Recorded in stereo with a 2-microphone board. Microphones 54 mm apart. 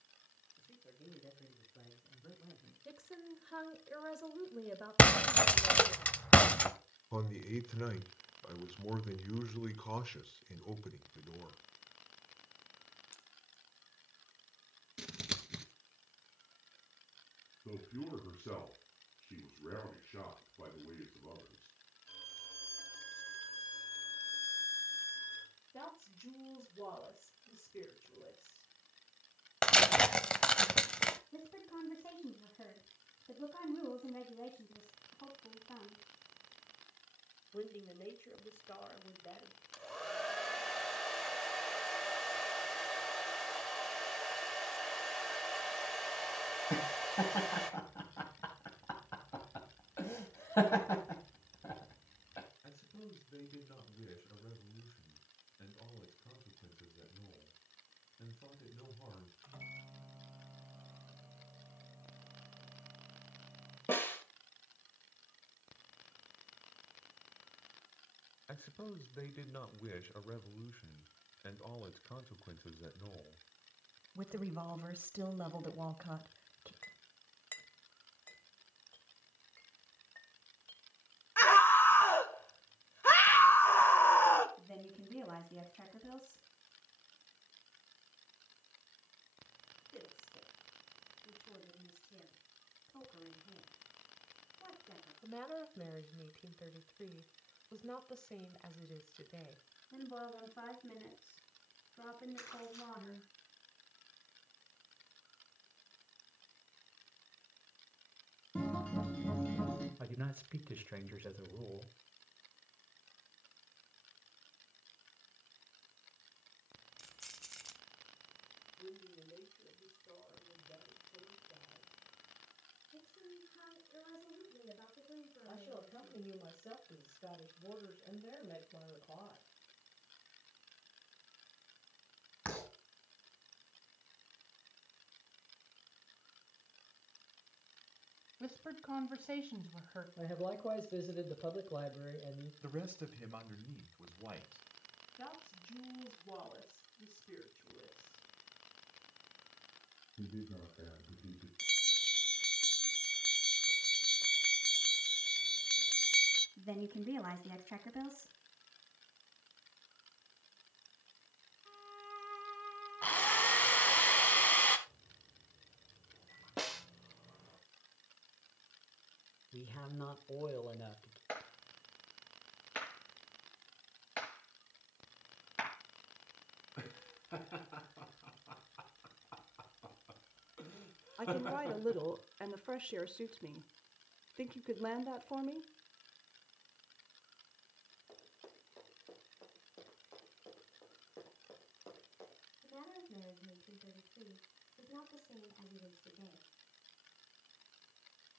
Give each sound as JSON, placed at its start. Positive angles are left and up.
{"t": 0.6, "sound": "a man speaking", "side_deg": 35, "distance_m": 6.0}
{"t": 2.9, "sound": "a woman speaking", "side_deg": -10, "distance_m": 1.2}
{"t": 5.0, "sound": "breaking glass", "side_deg": 25, "distance_m": 0.7}
{"t": 7.1, "sound": "a man speaking", "side_deg": 10, "distance_m": 1.0}
{"t": 13.1, "sound": "a pop", "side_deg": 40, "distance_m": 1.4}
{"t": 15.0, "sound": "scissors", "side_deg": -10, "distance_m": 1.4}
{"t": 17.6, "sound": "a man speaking", "side_deg": 60, "distance_m": 3.5}
{"t": 22.1, "sound": "a violin", "side_deg": 55, "distance_m": 3.5}
{"t": 25.7, "sound": "a woman speaking", "side_deg": 55, "distance_m": 6.0}
{"t": 29.6, "sound": "tearing paper", "side_deg": 15, "distance_m": 0.7}
{"t": 31.3, "sound": "a woman speaking", "side_deg": 50, "distance_m": 2.5}
{"t": 37.5, "sound": "a man speaking", "side_deg": 50, "distance_m": 2.0}
{"t": 39.7, "sound": "a hair dryer", "side_deg": 10, "distance_m": 3.5}
{"t": 46.7, "sound": "laughter", "side_deg": 55, "distance_m": 2.0}
{"t": 52.6, "sound": "a man speaking", "side_deg": 80, "distance_m": 7.0}
{"t": 59.4, "sound": "a microwave", "side_deg": -45, "distance_m": 1.6}
{"t": 63.9, "sound": "a snare drum", "side_deg": 45, "distance_m": 1.6}
{"t": 68.5, "sound": "a man speaking", "side_deg": 40, "distance_m": 1.1}
{"t": 74.2, "sound": "a woman speaking", "side_deg": -40, "distance_m": 1.5}
{"t": 76.8, "sound": "a clink", "side_deg": 35, "distance_m": 1.2}
{"t": 81.4, "sound": "a scream", "side_deg": 45, "distance_m": 1.2}
{"t": 84.6, "sound": "a woman speaking", "side_deg": 20, "distance_m": 3.0}
{"t": 89.9, "sound": "a woman speaking", "side_deg": 55, "distance_m": 5.0}
{"t": 95.2, "sound": "a woman speaking", "side_deg": 10, "distance_m": 1.4}
{"t": 99.9, "sound": "a woman speaking", "side_deg": 45, "distance_m": 5.0}
{"t": 102.4, "sound": "crumpling", "side_deg": 80, "distance_m": 10.0}
{"t": 108.5, "sound": "a guitar", "side_deg": 25, "distance_m": 3.0}
{"t": 110.0, "sound": "a man speaking", "side_deg": -35, "distance_m": 1.3}
{"t": 117.0, "sound": "keys jangling", "side_deg": 5, "distance_m": 1.1}
{"t": 118.8, "sound": "a man speaking", "side_deg": 75, "distance_m": 8.0}
{"t": 122.9, "sound": "a woman speaking", "side_deg": 80, "distance_m": 5.0}
{"t": 125.5, "sound": "a woman speaking", "side_deg": 50, "distance_m": 8.0}
{"t": 132.4, "sound": "writing", "side_deg": 30, "distance_m": 6.5}
{"t": 138.4, "sound": "a woman speaking", "side_deg": -30, "distance_m": 1.8}
{"t": 140.2, "sound": "a man speaking", "side_deg": 25, "distance_m": 1.3}
{"t": 142.6, "sound": "a man speaking", "side_deg": -35, "distance_m": 1.8}
{"t": 145.2, "sound": "a woman speaking", "side_deg": 35, "distance_m": 5.0}
{"t": 150.2, "sound": "a man speaking", "side_deg": 80, "distance_m": 4.5}
{"t": 151.6, "sound": "a bell", "side_deg": 15, "distance_m": 0.6}
{"t": 156.6, "sound": "a woman speaking", "side_deg": -45, "distance_m": 2.5}
{"t": 161.7, "sound": "a violin", "side_deg": -10, "distance_m": 2.5}
{"t": 163.0, "sound": "a drill", "side_deg": 35, "distance_m": 1.5}
{"t": 164.9, "sound": "a microwave", "side_deg": 55, "distance_m": 7.0}
{"t": 166.6, "sound": "a snare drum", "side_deg": -5, "distance_m": 0.5}
{"t": 169.5, "sound": "a man speaking", "side_deg": 35, "distance_m": 1.2}
{"t": 171.3, "sound": "a clap", "side_deg": 35, "distance_m": 4.0}
{"t": 176.8, "sound": "laughter", "side_deg": 50, "distance_m": 3.5}
{"t": 181.2, "sound": "a woman speaking", "side_deg": -20, "distance_m": 1.0}
{"t": 188.1, "sound": "running footsteps", "side_deg": 70, "distance_m": 8.0}
{"t": 192.6, "sound": "a woman speaking", "side_deg": 80, "distance_m": 7.0}